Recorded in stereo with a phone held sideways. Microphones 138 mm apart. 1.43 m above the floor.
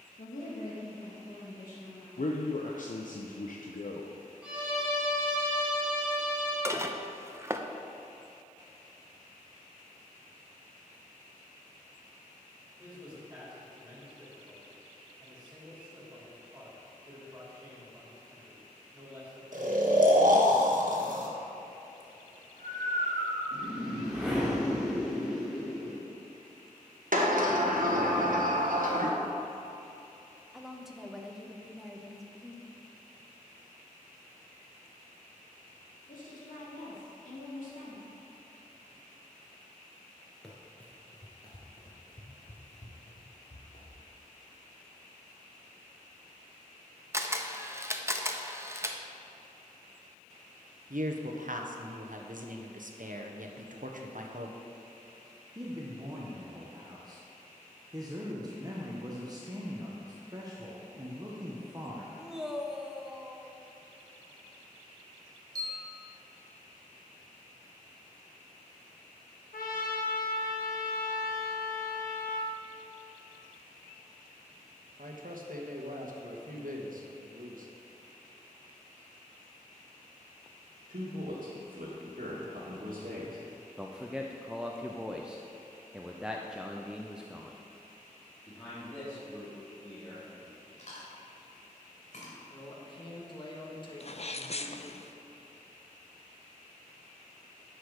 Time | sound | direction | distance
0.2 | a woman speaking | 75° left (ahead or behind) | 1.3 m
2.2 | a man speaking | 70° left (ahead or behind) | 0.6 m
4.4 | a violin | 10° right (ahead or behind) | 2.5 m
6.7 | dishes clattering | 20° right (ahead or behind) | 0.6 m
12.8 | a man speaking | 15° right (ahead or behind) | 3 m
19.5 | snoring | 70° right (ahead or behind) | 1.5 m
23.5 | a whoosh | 5° right (ahead or behind) | 3 m
27.1 | a sliding door | 75° right (ahead or behind) | 1.2 m
30.5 | a woman speaking | 5° right (ahead or behind) | 0.9 m
36.1 | a woman speaking | 70° left (ahead or behind) | 2.5 m
40.4 | running footsteps | centre (ahead or behind) | 1.6 m
47.1 | a camera shutter | 20° right (ahead or behind) | 0.7 m
50.9 | a man speaking | 70° right (ahead or behind) | 0.9 m
55.5 | a man speaking | 25° right (ahead or behind) | 1.0 m
62.2 | a man speaking | 5° right (ahead or behind) | 1.0 m
65.5 | a bell | 25° right (ahead or behind) | 1.3 m
69.5 | a trumpet | 80° left | 1.5 m
75.0 | a man speaking | 75° right (ahead or behind) | 1.2 m
80.9 | a man speaking | 85° right | 1.6 m
83.8 | a man speaking | 5° right (ahead or behind) | 0.5 m
88.5 | a man speaking | 10° left (ahead or behind) | 2.5 m
90.8 | chewing | 55° left (ahead or behind) | 2.5 m
92.5 | a man speaking | 35° left (ahead or behind) | 1.6 m
94.0 | a sneeze | 50° left (ahead or behind) | 0.6 m